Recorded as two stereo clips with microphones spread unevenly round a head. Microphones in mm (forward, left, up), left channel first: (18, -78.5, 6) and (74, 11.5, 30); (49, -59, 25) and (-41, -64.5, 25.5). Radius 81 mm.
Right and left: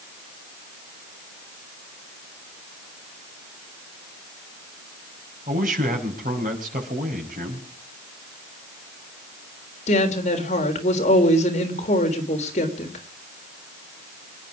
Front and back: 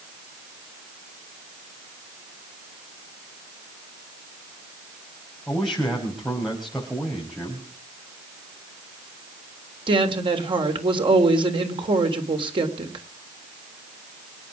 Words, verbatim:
I wish you hadn't thrown that stuff away, Jim. Danton at heart was always an incorrigible skeptic.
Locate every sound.
5.5 s a man speaking: 95° left, 6 m
9.9 s a woman speaking: 150° right, 4 m